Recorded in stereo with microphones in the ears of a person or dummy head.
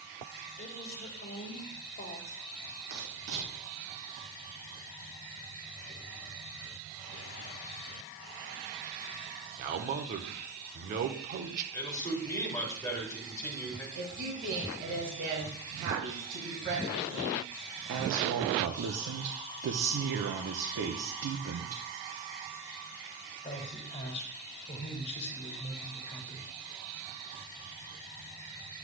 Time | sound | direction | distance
0.6 | a woman speaking | 45° left (ahead or behind) | 1.5 m
2.9 | writing | 60° right (ahead or behind) | 4.5 m
9.6 | a man speaking | 40° right (ahead or behind) | 1.2 m
11.7 | a man speaking | 20° left (ahead or behind) | 3.5 m
13.9 | a woman speaking | 55° right (ahead or behind) | 3 m
17.9 | a woman speaking | 55° right (ahead or behind) | 0.8 m
23.4 | a man speaking | 35° left (ahead or behind) | 2 m